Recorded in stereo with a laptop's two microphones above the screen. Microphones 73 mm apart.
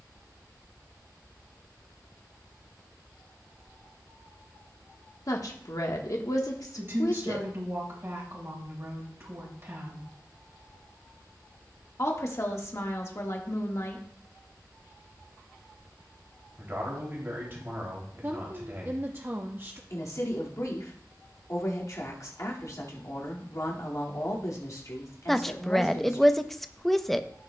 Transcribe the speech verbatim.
Such bread! It was The two started exquisite. to walk back along the road toward town. All Priscilla's smiles were like moonlight. Her daughter will be buried tomorrow, if not Something today. in the tone. In a city of grief, overhead tracks after such an order run along all business streets and Such certain bread! It residence was exquisite.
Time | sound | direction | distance
5.3 | a woman speaking | 55° left (ahead or behind) | 1.2 m
6.8 | a woman speaking | 40° right (ahead or behind) | 5 m
12.0 | a woman speaking | 45° left (ahead or behind) | 1.5 m
16.6 | a man speaking | 30° right (ahead or behind) | 2.5 m
18.2 | a woman speaking | 30° right (ahead or behind) | 0.6 m
19.9 | a woman speaking | 45° left (ahead or behind) | 2 m
25.3 | a woman speaking | 5° left (ahead or behind) | 0.7 m